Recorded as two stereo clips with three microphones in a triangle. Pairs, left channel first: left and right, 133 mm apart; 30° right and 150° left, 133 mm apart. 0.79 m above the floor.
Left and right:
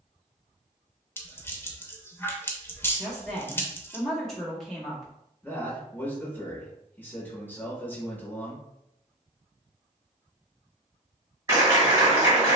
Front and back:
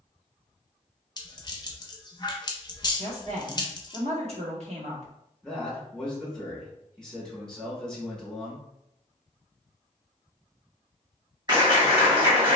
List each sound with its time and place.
1.2 s a rattle: 20° left, 0.5 m
3.0 s a woman speaking: 175° left, 1.4 m
5.4 s a man speaking: 45° left, 0.9 m
11.5 s a clap: 155° right, 1.7 m